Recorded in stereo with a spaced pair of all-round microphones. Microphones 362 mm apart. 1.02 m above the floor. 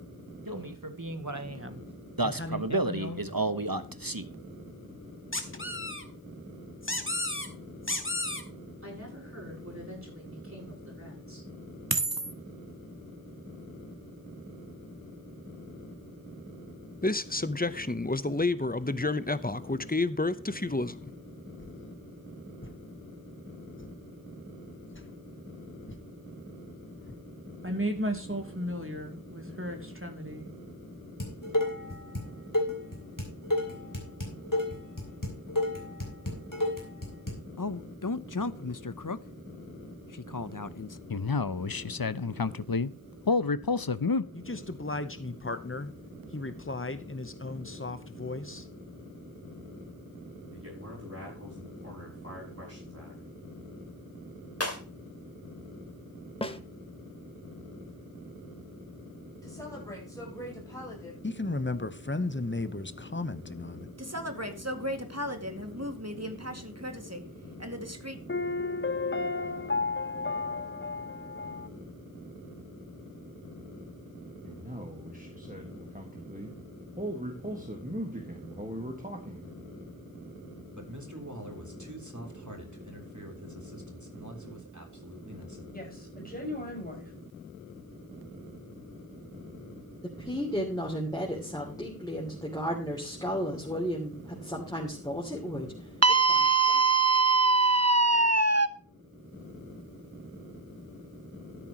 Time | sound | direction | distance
0.5 | a man speaking | 70° right (ahead or behind) | 2.5 m
2.2 | a man speaking | 70° right (ahead or behind) | 1.2 m
5.3 | a squeak | 35° left (ahead or behind) | 1.6 m
8.8 | a woman speaking | 35° right (ahead or behind) | 9 m
11.9 | a dropped coin | 75° right (ahead or behind) | 1.0 m
17.0 | a man speaking | 25° left (ahead or behind) | 0.8 m
21.6 | a whoosh | 35° left (ahead or behind) | 1.3 m
27.6 | a woman speaking | 35° right (ahead or behind) | 2.5 m
31.2 | dishes clattering | 60° left (ahead or behind) | 4.5 m
37.6 | a man speaking | 60° left (ahead or behind) | 0.8 m
41.1 | a man speaking | 70° left (ahead or behind) | 0.7 m
44.3 | a man speaking | 35° left (ahead or behind) | 0.8 m
50.5 | a man speaking | 40° right (ahead or behind) | 7 m
54.6 | breaking glass | 40° left (ahead or behind) | 3 m
56.4 | a snare drum | 15° left (ahead or behind) | 0.8 m
59.4 | a woman speaking | 10° left (ahead or behind) | 9.5 m
61.2 | a man speaking | 30° left (ahead or behind) | 0.8 m
64.0 | a woman speaking | 45° right (ahead or behind) | 2 m
68.3 | a piano | 35° left (ahead or behind) | 0.7 m
74.4 | a man speaking | 20° right (ahead or behind) | 1.6 m
80.7 | a man speaking | 55° right (ahead or behind) | 3.5 m
85.7 | a woman speaking | 25° left (ahead or behind) | 6 m
90.0 | a woman speaking | 10° left (ahead or behind) | 3 m
96.0 | a scream | 45° right (ahead or behind) | 1.1 m